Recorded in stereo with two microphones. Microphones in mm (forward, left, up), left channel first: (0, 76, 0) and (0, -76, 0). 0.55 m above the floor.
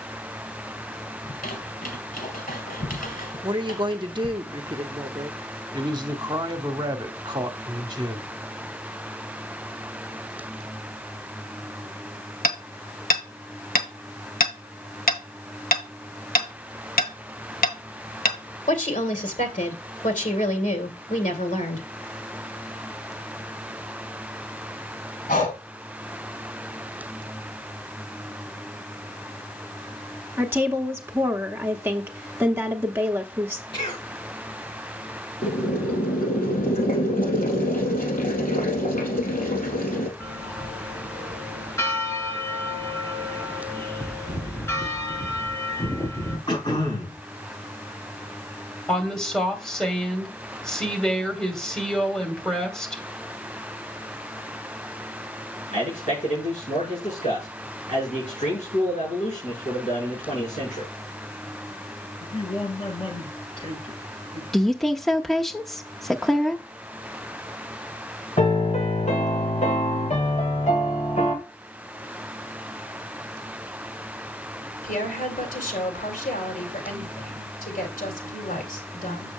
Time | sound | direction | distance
1.2 | a squeak | 75° left (ahead or behind) | 3 m
3.4 | a woman speaking | 30° right (ahead or behind) | 0.9 m
5.7 | a man speaking | 30° right (ahead or behind) | 1.2 m
12.4 | hammering | 75° left (ahead or behind) | 1.4 m
18.7 | a woman speaking | 55° left (ahead or behind) | 2 m
25.3 | breathing | 65° left (ahead or behind) | 3.5 m
30.4 | a woman speaking | 15° right (ahead or behind) | 1.0 m
33.7 | a cough | 35° left (ahead or behind) | 5 m
35.4 | boiling | 65° left (ahead or behind) | 3 m
40.2 | a bell | 15° left (ahead or behind) | 3.5 m
46.5 | throat clearing | 30° left (ahead or behind) | 4 m
48.9 | a woman speaking | 5° left (ahead or behind) | 2.5 m
55.7 | a man speaking | 55° left (ahead or behind) | 6 m
62.2 | a man speaking | 35° left (ahead or behind) | 7 m
64.5 | a woman speaking | centre (ahead or behind) | 0.6 m
68.4 | a piano | 50° left (ahead or behind) | 2.5 m
74.8 | a woman speaking | 70° left (ahead or behind) | 3.5 m